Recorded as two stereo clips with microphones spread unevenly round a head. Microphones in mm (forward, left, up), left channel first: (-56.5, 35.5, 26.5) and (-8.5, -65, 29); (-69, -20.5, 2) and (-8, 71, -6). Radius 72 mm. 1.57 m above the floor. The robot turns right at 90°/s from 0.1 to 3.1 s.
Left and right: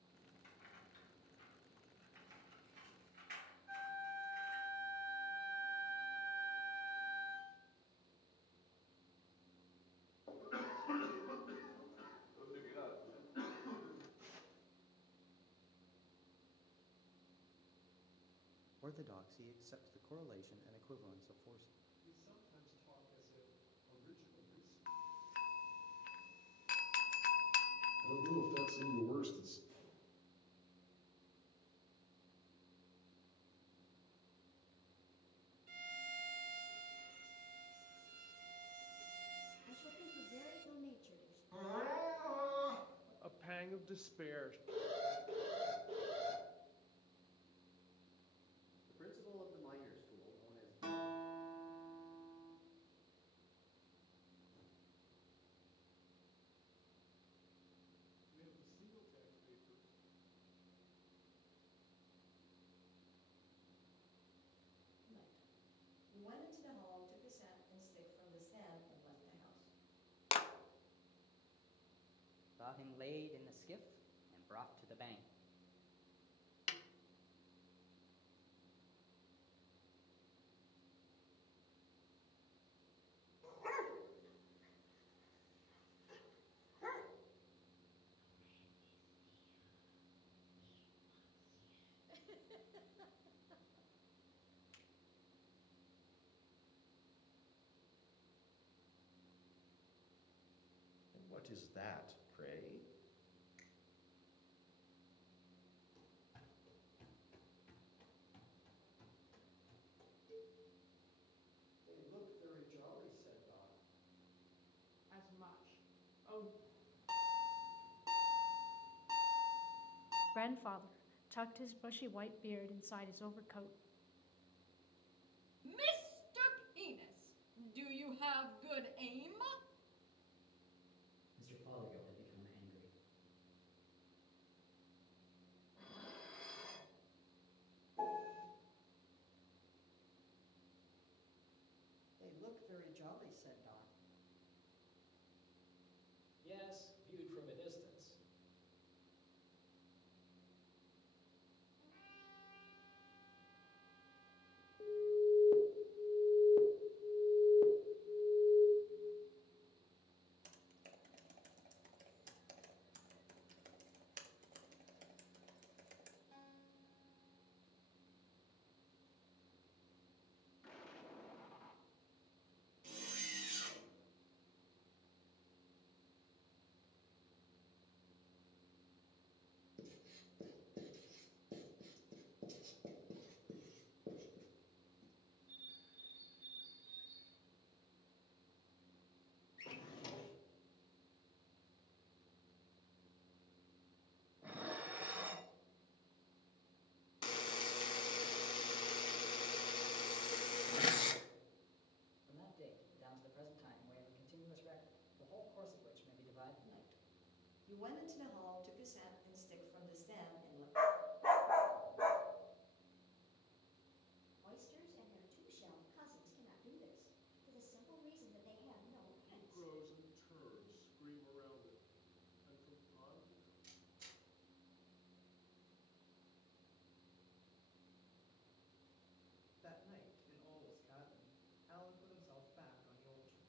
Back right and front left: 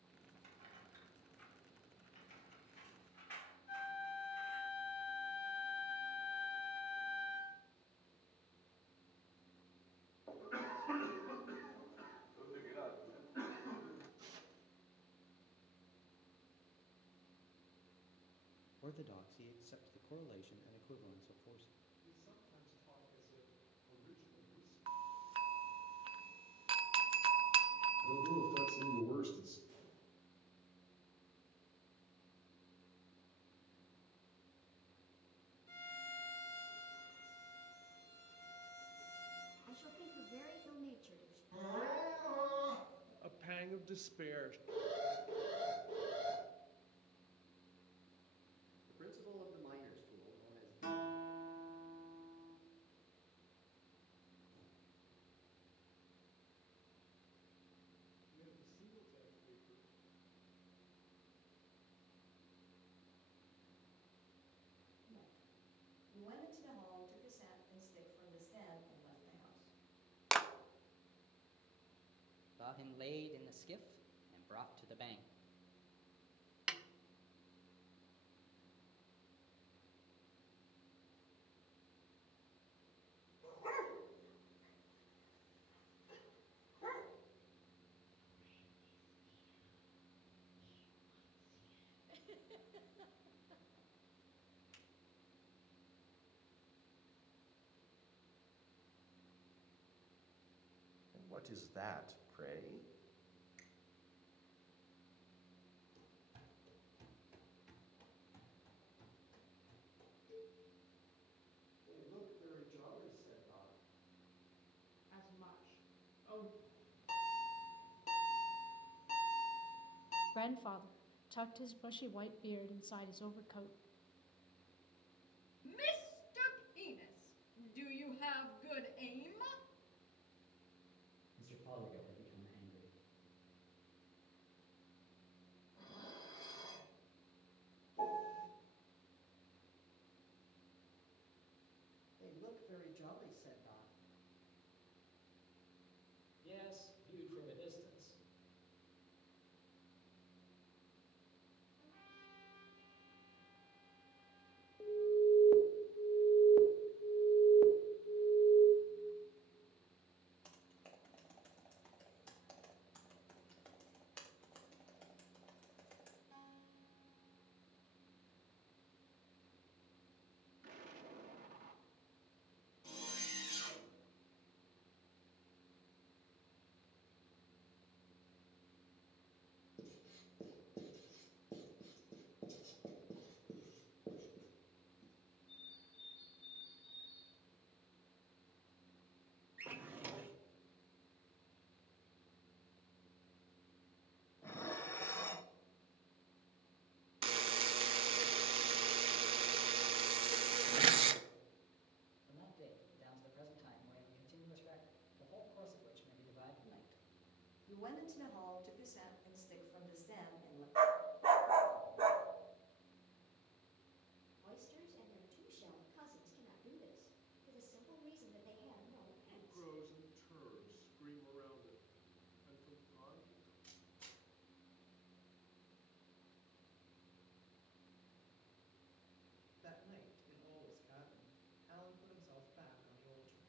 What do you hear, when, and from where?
0.4 s keys jangling: 70° left, 3 m; by 4.7 s 50° right, 3 m
3.7 s a flute: 135° right, 5.5 m
10.3 s a cough: 170° left, 1.4 m
14.2 s tearing paper: 5° left, 0.9 m
18.8 s a man speaking: 125° right, 0.5 m
22.0 s a man speaking: 55° right, 5 m
24.9 s a doorbell: 95° left, 0.6 m
28.0 s a man speaking: 55° right, 4 m
29.7 s an explosion: 10° right, 5.5 m
35.7 s a violin: 50° right, 0.6 m
39.7 s a woman speaking: 150° left, 1.9 m
41.5 s crying: 10° left, 4 m
43.2 s a woman speaking: 20° left, 0.5 m
44.7 s an alarm: 90° right, 4 m
48.9 s a man speaking: 35° left, 1.2 m
50.8 s a guitar: 115° right, 2.5 m
54.5 s a bird: 15° left, 5.5 m
58.3 s a man speaking: 135° right, 3 m
65.1 s a woman speaking: 20° right, 4 m
70.3 s a clap: 150° left, 0.8 m
72.6 s a man speaking: 10° left, 0.6 m
76.7 s a snare drum: 140° left, 0.7 m
83.4 s a dog barking: 155° right, 2.5 m
88.2 s whispering: 35° right, 4.5 m
92.1 s a giggle: straight ahead, 0.6 m
94.7 s a finger snap: straight behind, 3 m
101.1 s a man speaking: 120° left, 1.1 m
103.6 s a finger snap: 25° left, 1.4 m
106.0 s running footsteps: 30° left, 3 m; by 110.1 s 165° right, 4.5 m
110.3 s a cowbell: 115° right, 2 m
111.9 s a man speaking: 45° right, 5 m
115.1 s a woman speaking: 125° right, 1.9 m
116.6 s a bell: 125° right, 2.0 m
120.3 s a woman speaking: 170° right, 0.6 m
125.7 s a shout: 100° right, 0.6 m
131.4 s a man speaking: 65° right, 2 m
135.8 s dishes clattering: 165° right, 1.2 m
138.0 s a piano: 135° right, 3 m
142.2 s a man speaking: 80° right, 1.5 m
146.4 s a man speaking: 155° right, 4.5 m
151.8 s a trumpet: 45° right, 4 m
154.8 s an alarm: 155° left, 1.0 m
160.4 s typing on a keyboard: 40° right, 0.9 m
166.3 s a guitar: 20° right, 2.5 m
170.6 s an explosion: 30° left, 1.0 m
172.8 s a zipper: 65° right, 1.6 m
179.8 s writing: 50° right, 1.4 m
185.5 s a bird: 75° right, 1.3 m
189.6 s a drawer: 120° left, 0.8 m
194.4 s dishes clattering: 115° right, 0.5 m
197.2 s a buzzer: 65° left, 0.5 m
202.3 s a man speaking: 125° right, 4.5 m
206.6 s a woman speaking: 90° right, 2.5 m
210.8 s a dog barking: 40° left, 1.4 m
214.4 s a woman speaking: 15° right, 3.5 m
219.3 s a man speaking: 170° left, 3.5 m
223.6 s a camera shutter: 40° right, 5 m
229.6 s a woman speaking: 15° left, 1.7 m